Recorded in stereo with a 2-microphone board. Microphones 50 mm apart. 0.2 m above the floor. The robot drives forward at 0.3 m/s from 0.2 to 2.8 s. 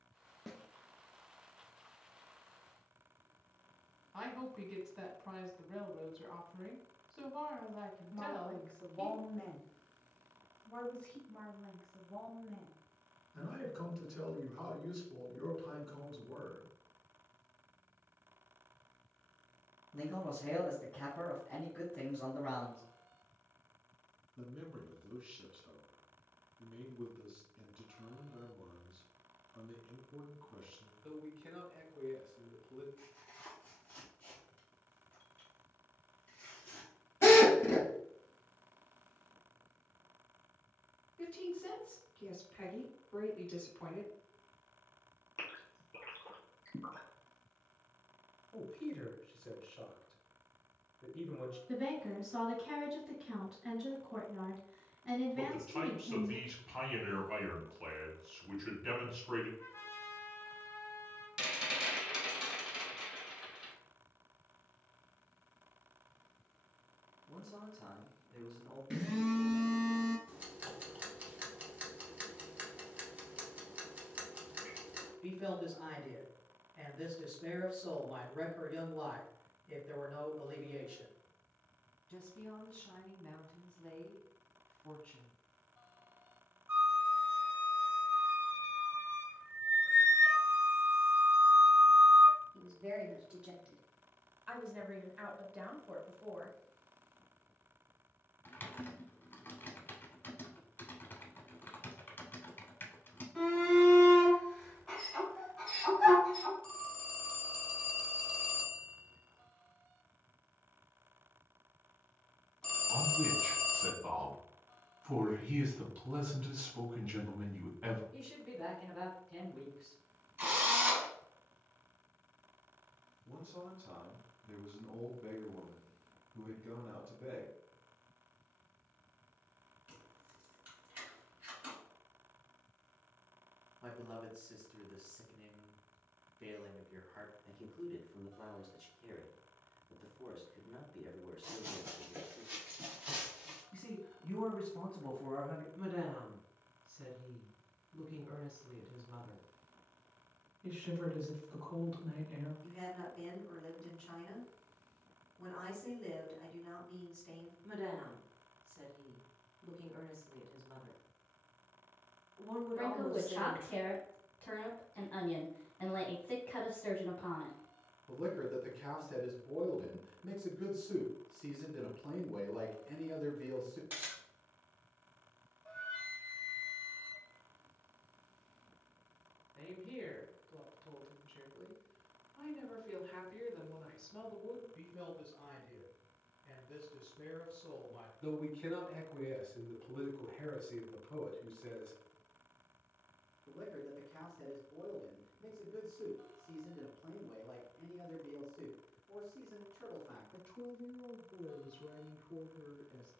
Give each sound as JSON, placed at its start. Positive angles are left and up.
{"t": 0.5, "sound": "a snare drum", "side_deg": 5, "distance_m": 0.5}
{"t": 4.1, "sound": "a woman speaking", "side_deg": -10, "distance_m": 1.0}
{"t": 8.1, "sound": "a woman speaking", "side_deg": 25, "distance_m": 1.0}
{"t": 11.3, "sound": "a woman speaking", "side_deg": -5, "distance_m": 1.2}
{"t": 13.3, "sound": "a man speaking", "side_deg": -10, "distance_m": 1.6}
{"t": 19.9, "sound": "a man speaking", "side_deg": 30, "distance_m": 1.9}
{"t": 24.4, "sound": "a man speaking", "side_deg": -25, "distance_m": 1.2}
{"t": 31.0, "sound": "a man speaking", "side_deg": -25, "distance_m": 1.0}
{"t": 33.0, "sound": "tearing paper", "side_deg": 30, "distance_m": 1.6}
{"t": 37.2, "sound": "a drill", "side_deg": 55, "distance_m": 1.8}
{"t": 41.2, "sound": "a woman speaking", "side_deg": 25, "distance_m": 1.5}
{"t": 45.4, "sound": "a gasp", "side_deg": 75, "distance_m": 1.3}
{"t": 48.5, "sound": "a man speaking", "side_deg": 15, "distance_m": 1.0}
{"t": 51.7, "sound": "a woman speaking", "side_deg": -10, "distance_m": 1.0}
{"t": 55.4, "sound": "a man speaking", "side_deg": -5, "distance_m": 1.1}
{"t": 59.6, "sound": "a trumpet", "side_deg": 70, "distance_m": 0.7}
{"t": 61.4, "sound": "a rattle", "side_deg": -15, "distance_m": 1.6}
{"t": 67.3, "sound": "a man speaking", "side_deg": -5, "distance_m": 1.0}
{"t": 68.9, "sound": "a phone buzzing", "side_deg": -15, "distance_m": 0.9}
{"t": 70.3, "sound": "ticking", "side_deg": -30, "distance_m": 0.7}
{"t": 75.2, "sound": "a man speaking", "side_deg": -15, "distance_m": 1.1}
{"t": 82.1, "sound": "a woman speaking", "side_deg": 25, "distance_m": 1.0}
{"t": 86.7, "sound": "a flute", "side_deg": -50, "distance_m": 1.0}
{"t": 92.5, "sound": "a woman speaking", "side_deg": -25, "distance_m": 1.2}
{"t": 94.5, "sound": "a woman speaking", "side_deg": -20, "distance_m": 1.0}
{"t": 98.5, "sound": "typing on a keyboard", "side_deg": 45, "distance_m": 0.6}
{"t": 103.3, "sound": "a shout", "side_deg": 10, "distance_m": 1.3}
{"t": 106.6, "sound": "a phone ringing", "side_deg": 15, "distance_m": 0.8}
{"t": 112.9, "sound": "a man speaking", "side_deg": -35, "distance_m": 1.8}
{"t": 118.1, "sound": "a man speaking", "side_deg": -10, "distance_m": 1.1}
{"t": 120.4, "sound": "a drill", "side_deg": -45, "distance_m": 1.7}
{"t": 123.2, "sound": "a man speaking", "side_deg": -40, "distance_m": 1.3}
{"t": 129.9, "sound": "keys jangling", "side_deg": -40, "distance_m": 1.8}
{"t": 133.8, "sound": "a man speaking", "side_deg": -30, "distance_m": 1.2}
{"t": 137.4, "sound": "a man speaking", "side_deg": -5, "distance_m": 1.5}
{"t": 141.4, "sound": "running footsteps", "side_deg": -60, "distance_m": 1.6}
{"t": 143.7, "sound": "a man speaking", "side_deg": 25, "distance_m": 1.6}
{"t": 145.8, "sound": "a woman speaking", "side_deg": -40, "distance_m": 1.6}
{"t": 150.6, "sound": "a woman speaking", "side_deg": -35, "distance_m": 1.8}
{"t": 152.6, "sound": "a woman speaking", "side_deg": 15, "distance_m": 1.8}
{"t": 157.6, "sound": "a woman speaking", "side_deg": -40, "distance_m": 1.2}
{"t": 162.8, "sound": "a woman speaking", "side_deg": 35, "distance_m": 1.6}
{"t": 168.1, "sound": "a man speaking", "side_deg": -10, "distance_m": 1.0}
{"t": 173.9, "sound": "a camera shutter", "side_deg": -35, "distance_m": 1.3}
{"t": 175.7, "sound": "a flute", "side_deg": 20, "distance_m": 0.8}
{"t": 179.6, "sound": "a woman speaking", "side_deg": 10, "distance_m": 1.1}
{"t": 184.8, "sound": "a man speaking", "side_deg": 25, "distance_m": 1.7}
{"t": 188.2, "sound": "a man speaking", "side_deg": 20, "distance_m": 1.3}
{"t": 193.5, "sound": "a man speaking", "side_deg": 0, "distance_m": 1.8}
{"t": 200.3, "sound": "a woman speaking", "side_deg": 25, "distance_m": 1.3}